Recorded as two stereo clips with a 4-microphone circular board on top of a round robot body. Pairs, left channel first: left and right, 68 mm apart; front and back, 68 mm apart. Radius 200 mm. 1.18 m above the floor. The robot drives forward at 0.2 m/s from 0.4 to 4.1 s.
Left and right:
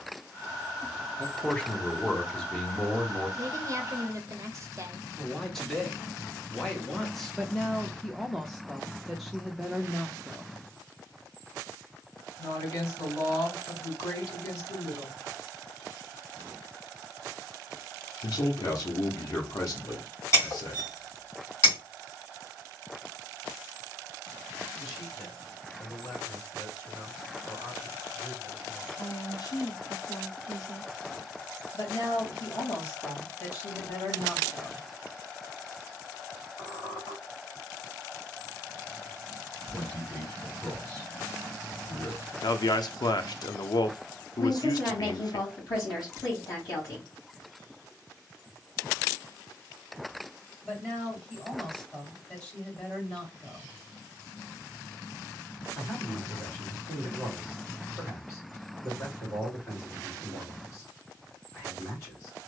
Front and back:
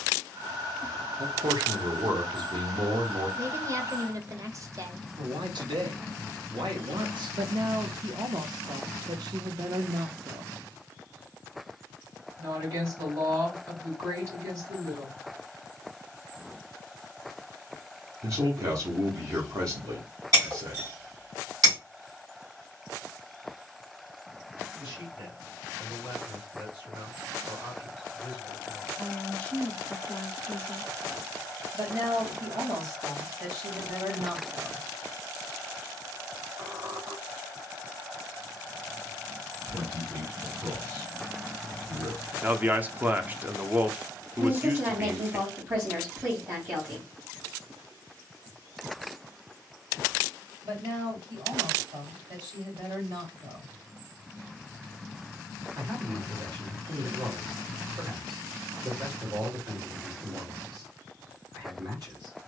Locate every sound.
1.2 s a man speaking: 165° left, 0.8 m; by 3.3 s 170° left, 1.2 m
3.4 s a woman speaking: 130° right, 0.8 m; by 5.1 s 140° right, 0.9 m
5.2 s a man speaking: 175° left, 0.9 m
7.3 s a woman speaking: straight behind, 0.6 m
12.4 s a woman speaking: 135° left, 2.5 m
18.2 s a man speaking: 135° left, 0.8 m
20.3 s breaking glass: 140° left, 2.5 m
24.8 s a man speaking: 140° left, 2 m
29.0 s a woman speaking: 75° left, 0.8 m
31.7 s a woman speaking: 135° left, 1.7 m
36.6 s a squeak: 145° left, 1.8 m
39.6 s a man speaking: 155° left, 2.5 m
42.4 s a man speaking: 115° left, 0.5 m
44.4 s a woman speaking: 130° left, 1.8 m
50.6 s a woman speaking: 160° left, 2.5 m
55.8 s a man speaking: 145° left, 2 m